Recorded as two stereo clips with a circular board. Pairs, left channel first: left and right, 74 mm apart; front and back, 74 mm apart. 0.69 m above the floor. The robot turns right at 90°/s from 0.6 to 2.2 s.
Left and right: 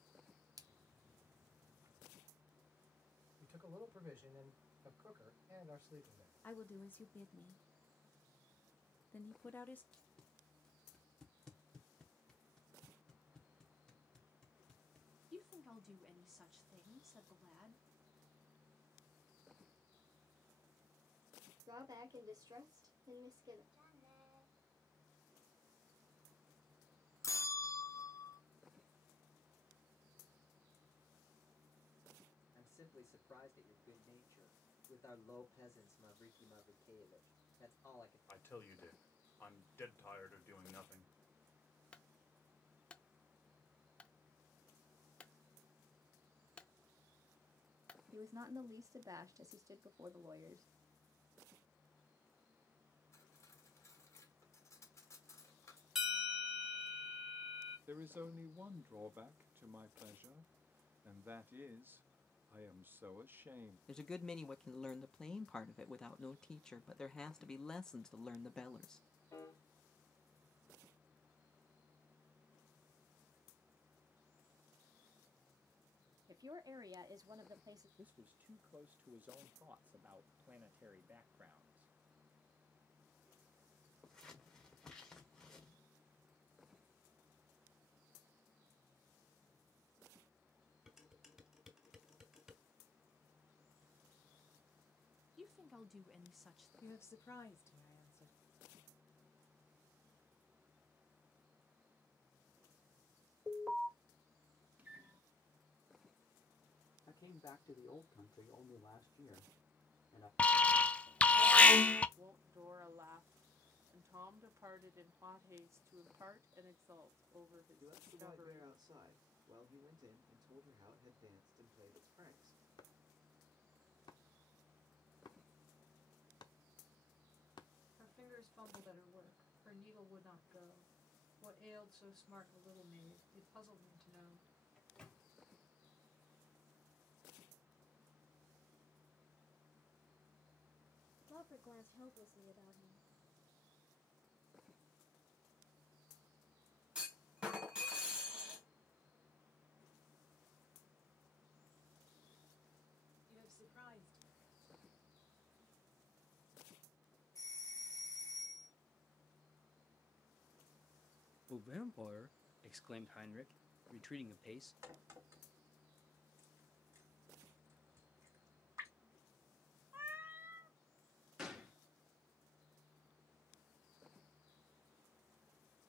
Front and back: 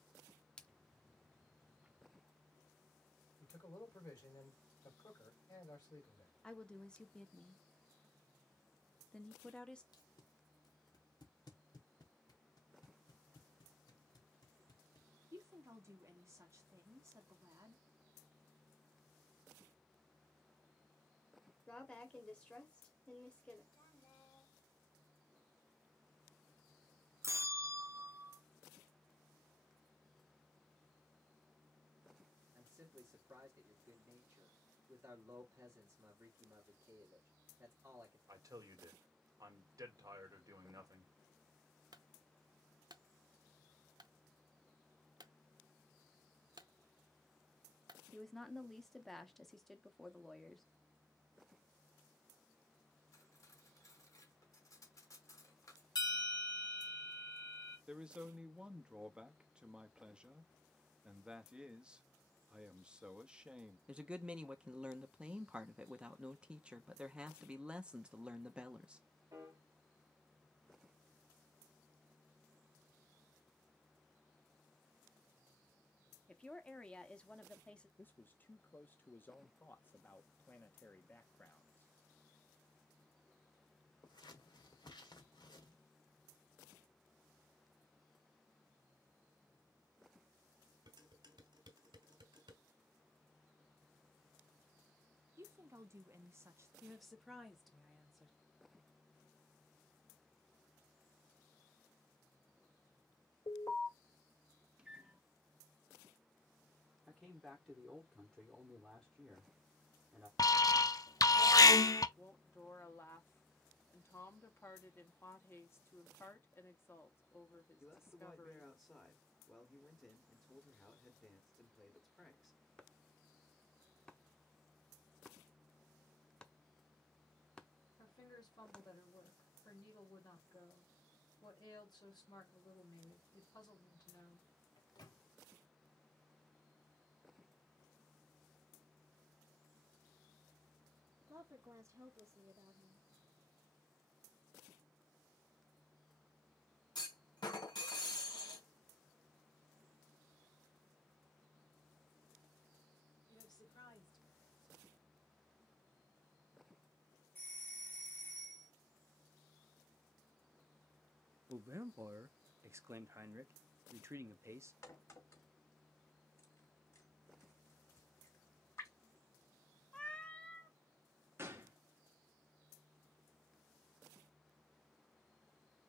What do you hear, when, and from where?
0.6 s a splash: 75° right, 0.6 m; by 0.7 s 65° right, 0.6 m
3.4 s a man speaking: 25° right, 3 m
6.4 s a woman speaking: 70° left, 0.8 m
9.9 s tape being pulled: 10° left, 1.4 m
15.3 s a woman speaking: 175° right, 1.4 m
21.7 s a woman speaking: 70° right, 1.3 m
23.7 s a woman speaking: 20° right, 2.5 m
27.2 s a bell: 135° left, 0.5 m
32.5 s a man speaking: 125° left, 1.9 m
38.3 s a man speaking: 145° left, 1.9 m
41.9 s a clunk: 165° left, 0.6 m
48.1 s a woman speaking: 85° right, 1.0 m
53.1 s cutlery clinking: 45° left, 1.8 m
56.0 s a bell: 5° right, 2 m
57.9 s a man speaking: 115° right, 0.8 m
63.9 s a man speaking: 145° left, 0.8 m
69.3 s a piano: 140° left, 1.9 m
76.3 s a woman speaking: 75° right, 0.9 m
78.0 s a man speaking: 40° right, 0.7 m
84.0 s scissors: 10° left, 1.4 m
90.9 s dishes clattering: 175° right, 2 m
95.4 s a woman speaking: straight behind, 0.6 m
96.8 s a woman speaking: 90° left, 1.3 m
103.5 s an alarm: 5° right, 3.5 m
104.8 s a microwave: 125° right, 0.6 m
107.1 s a man speaking: 90° left, 1.9 m
110.4 s an alarm: 20° left, 0.5 m
112.2 s a woman speaking: 50° right, 1.2 m
117.8 s a man speaking: 65° right, 1.3 m
122.8 s chopping: 80° left, 0.7 m
128.0 s a woman speaking: 10° left, 3.5 m
134.8 s a microwave: 15° left, 1.0 m
141.3 s a woman speaking: 140° left, 1.9 m
146.9 s a clunk: 15° right, 2.5 m
153.3 s a woman speaking: 10° left, 3 m
157.3 s a doorbell: 60° left, 1.8 m
161.5 s a man speaking: 175° left, 0.5 m
164.8 s a crack: 40° right, 3 m
169.9 s a cat meowing: 60° right, 0.6 m
171.4 s a gunshot: 165° right, 1.2 m